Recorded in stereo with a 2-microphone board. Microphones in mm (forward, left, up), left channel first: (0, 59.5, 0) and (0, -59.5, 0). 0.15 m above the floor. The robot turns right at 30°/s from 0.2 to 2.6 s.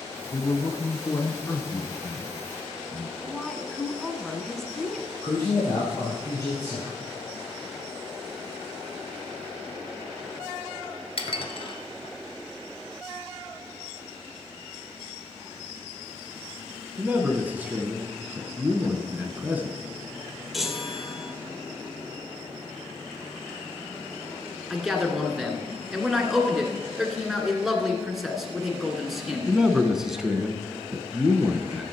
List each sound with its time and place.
0.3 s a man speaking: 25° left (ahead or behind), 1.1 m; by 3.1 s 20° left (ahead or behind), 1.1 m
3.2 s a woman speaking: centre (ahead or behind), 1.1 m
5.2 s a man speaking: 25° left (ahead or behind), 2.5 m
11.2 s dishes clattering: 55° left (ahead or behind), 1.3 m
17.0 s a man speaking: 15° right (ahead or behind), 1.3 m
20.5 s a chime: centre (ahead or behind), 1.0 m
24.7 s a man speaking: centre (ahead or behind), 1.8 m
29.5 s a man speaking: 5° right (ahead or behind), 1.1 m